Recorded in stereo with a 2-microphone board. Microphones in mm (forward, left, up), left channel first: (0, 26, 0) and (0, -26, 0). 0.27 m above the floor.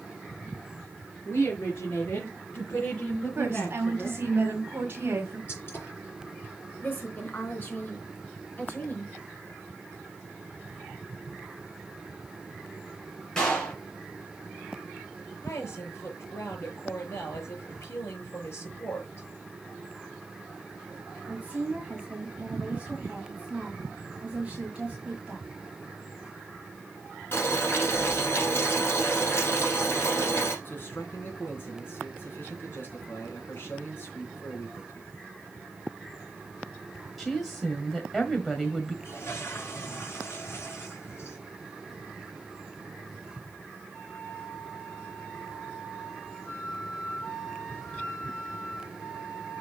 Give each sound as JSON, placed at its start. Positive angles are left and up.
{"t": 1.2, "sound": "a woman speaking", "side_deg": 55, "distance_m": 4.0}
{"t": 3.4, "sound": "a woman speaking", "side_deg": -40, "distance_m": 1.8}
{"t": 5.5, "sound": "a gunshot", "side_deg": 45, "distance_m": 5.5}
{"t": 6.8, "sound": "a woman speaking", "side_deg": 35, "distance_m": 3.5}
{"t": 13.4, "sound": "a clap", "side_deg": 15, "distance_m": 5.0}
{"t": 15.4, "sound": "a woman speaking", "side_deg": 50, "distance_m": 5.5}
{"t": 21.3, "sound": "a woman speaking", "side_deg": -20, "distance_m": 2.5}
{"t": 27.3, "sound": "boiling", "side_deg": 50, "distance_m": 4.0}
{"t": 30.6, "sound": "a man speaking", "side_deg": 45, "distance_m": 3.0}
{"t": 37.2, "sound": "a woman speaking", "side_deg": 0, "distance_m": 1.5}
{"t": 39.0, "sound": "a toilet flushing", "side_deg": 50, "distance_m": 3.5}
{"t": 43.9, "sound": "a flute", "side_deg": 25, "distance_m": 4.5}